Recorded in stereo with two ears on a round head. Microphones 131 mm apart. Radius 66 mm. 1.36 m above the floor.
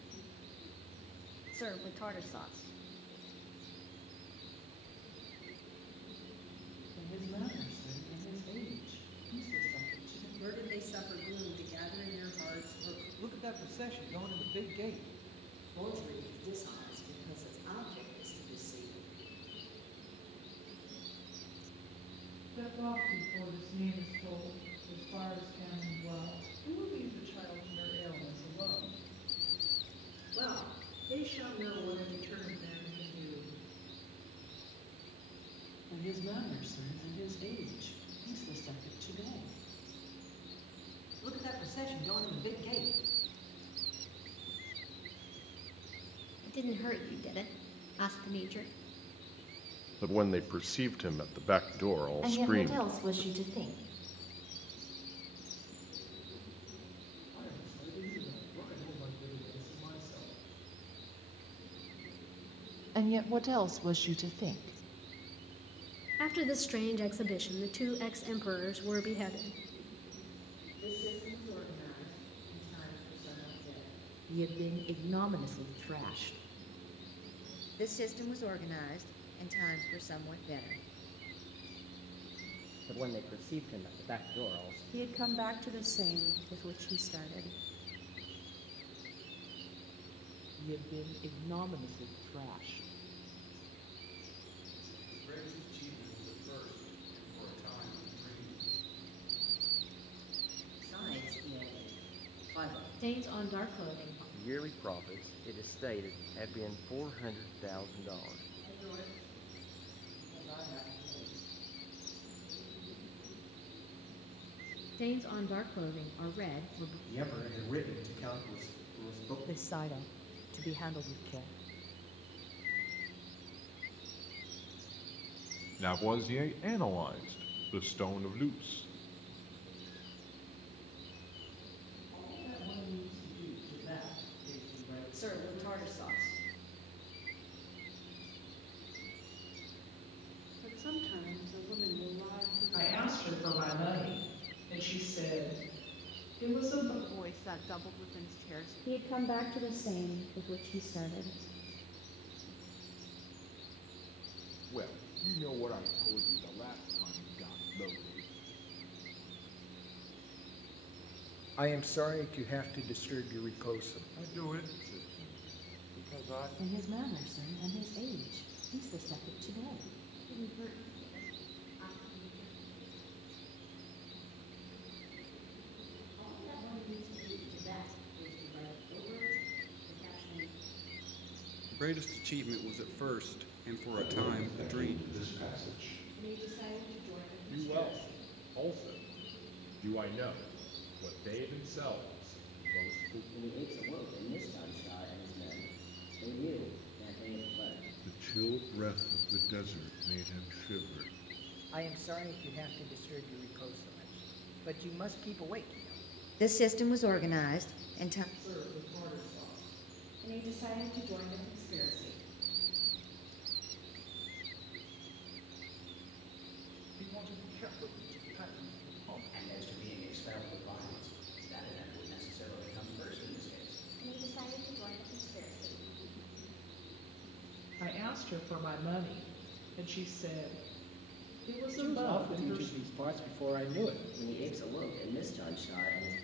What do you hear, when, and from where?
1.5 s a woman speaking: 5° left (ahead or behind), 0.7 m
7.0 s a woman speaking: 50° left (ahead or behind), 2.5 m
10.4 s a woman speaking: 65° right (ahead or behind), 2.5 m
13.2 s a man speaking: 40° right (ahead or behind), 1.8 m
15.8 s a woman speaking: 60° right (ahead or behind), 4.5 m
22.5 s a woman speaking: 35° right (ahead or behind), 8 m
26.6 s a woman speaking: 50° left (ahead or behind), 5 m
30.4 s a woman speaking: 85° right, 4 m
35.9 s a woman speaking: 50° left (ahead or behind), 3.5 m
41.2 s a man speaking: 40° left (ahead or behind), 3.5 m
46.4 s a woman speaking: 40° left (ahead or behind), 1.2 m
50.0 s a man speaking: centre (ahead or behind), 0.6 m
52.2 s a woman speaking: 15° right (ahead or behind), 2.0 m
57.3 s a man speaking: 40° left (ahead or behind), 3 m
63.0 s a woman speaking: 25° right (ahead or behind), 0.6 m
66.2 s a woman speaking: centre (ahead or behind), 1.0 m
70.8 s a woman speaking: 85° left, 4 m
74.3 s a woman speaking: 75° right (ahead or behind), 1.3 m
77.8 s a woman speaking: 65° left (ahead or behind), 0.8 m
82.9 s a man speaking: 15° right (ahead or behind), 0.7 m
84.9 s a woman speaking: 20° right (ahead or behind), 1.0 m
90.6 s a woman speaking: 35° right (ahead or behind), 0.9 m
95.2 s a man speaking: 85° left, 7 m
100.8 s a woman speaking: 85° right, 3 m
103.0 s a woman speaking: 50° left (ahead or behind), 2.0 m
104.3 s a man speaking: 10° left (ahead or behind), 0.5 m
108.6 s a man speaking: 20° left (ahead or behind), 7.5 m
115.0 s a woman speaking: 70° left (ahead or behind), 0.7 m
117.1 s a man speaking: 25° left (ahead or behind), 4 m
119.5 s a woman speaking: 15° left (ahead or behind), 0.6 m
125.8 s a man speaking: 10° left (ahead or behind), 0.7 m
132.1 s a woman speaking: 85° left, 8 m
135.1 s a woman speaking: 55° left (ahead or behind), 4 m
140.6 s a woman speaking: 85° right, 4 m
142.7 s a woman speaking: 75° left (ahead or behind), 8.5 m
147.0 s a woman speaking: 20° left (ahead or behind), 0.7 m
148.9 s a woman speaking: 35° left (ahead or behind), 1.2 m
154.7 s a man speaking: 30° left (ahead or behind), 0.9 m
161.6 s a man speaking: 15° left (ahead or behind), 1.0 m
164.2 s a man speaking: 15° left (ahead or behind), 1.3 m
166.6 s a woman speaking: 30° right (ahead or behind), 0.9 m
170.2 s a woman speaking: 25° left (ahead or behind), 2.5 m
176.2 s a woman speaking: 75° right (ahead or behind), 6 m
181.7 s a man speaking: 70° right (ahead or behind), 0.6 m
183.9 s a man speaking: 55° right (ahead or behind), 5 m
186.2 s a woman speaking: 60° right (ahead or behind), 4 m
187.5 s a man speaking: 75° right (ahead or behind), 1.2 m
193.3 s a man speaking: 50° left (ahead or behind), 3 m
198.1 s a man speaking: 65° left (ahead or behind), 0.8 m
201.7 s a man speaking: 15° right (ahead or behind), 1.3 m
206.4 s a woman speaking: 60° left (ahead or behind), 0.7 m
208.3 s a woman speaking: 50° right (ahead or behind), 4.5 m
210.2 s a woman speaking: 45° right (ahead or behind), 3 m
217.0 s a man speaking: 40° right (ahead or behind), 2.5 m
219.3 s a man speaking: 55° left (ahead or behind), 7.5 m
224.0 s a woman speaking: 35° left (ahead or behind), 3 m
227.8 s a woman speaking: 55° right (ahead or behind), 1.5 m
231.8 s a man speaking: 40° right (ahead or behind), 1.9 m
234.2 s a man speaking: 80° left, 3 m